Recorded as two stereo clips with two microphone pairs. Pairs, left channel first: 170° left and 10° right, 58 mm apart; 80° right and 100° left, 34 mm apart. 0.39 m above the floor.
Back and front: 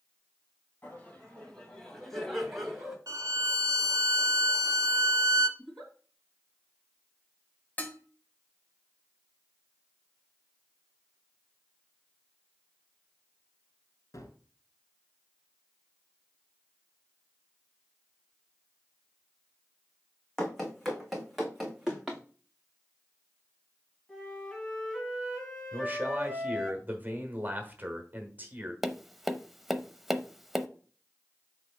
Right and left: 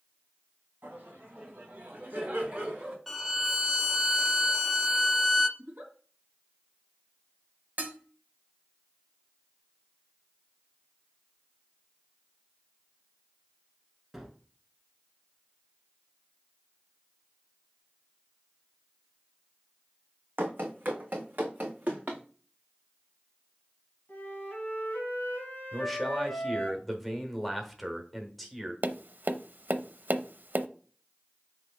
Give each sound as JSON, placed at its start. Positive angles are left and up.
{"t": 0.8, "sound": "laughter", "azimuth_deg": 110, "distance_m": 2.5}
{"t": 3.1, "sound": "a violin", "azimuth_deg": 10, "distance_m": 0.5}
{"t": 5.6, "sound": "a giggle", "azimuth_deg": 95, "distance_m": 2.0}
{"t": 7.8, "sound": "dishes clattering", "azimuth_deg": 115, "distance_m": 1.0}
{"t": 14.1, "sound": "a gunshot", "azimuth_deg": -175, "distance_m": 1.0}
{"t": 20.4, "sound": "running footsteps", "azimuth_deg": 90, "distance_m": 1.5}
{"t": 24.1, "sound": "a flute", "azimuth_deg": -120, "distance_m": 3.0}
{"t": 25.7, "sound": "a man speaking", "azimuth_deg": 10, "distance_m": 1.1}
{"t": 28.8, "sound": "tapping", "azimuth_deg": 80, "distance_m": 0.5}